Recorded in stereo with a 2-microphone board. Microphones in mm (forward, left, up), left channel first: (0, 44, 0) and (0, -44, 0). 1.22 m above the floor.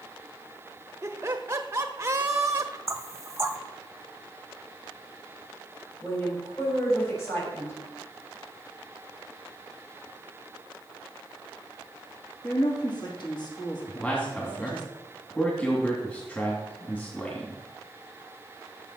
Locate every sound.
1.0 s laughter: 25° right (ahead or behind), 0.9 m
2.9 s knocking: 30° right (ahead or behind), 1.0 m
6.0 s a woman speaking: 25° left (ahead or behind), 6.5 m
12.4 s a woman speaking: 50° left (ahead or behind), 3 m
13.9 s a man speaking: 15° left (ahead or behind), 2.5 m